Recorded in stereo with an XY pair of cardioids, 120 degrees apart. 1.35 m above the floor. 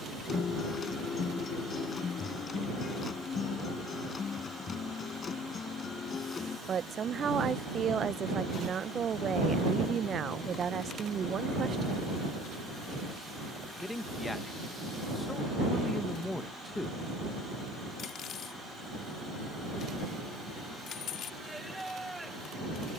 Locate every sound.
0.3 s a guitar: 35° left
6.7 s a woman speaking: 40° right
13.7 s a man speaking: 10° left
18.0 s cutlery clinking: 60° left
21.4 s singing: 5° right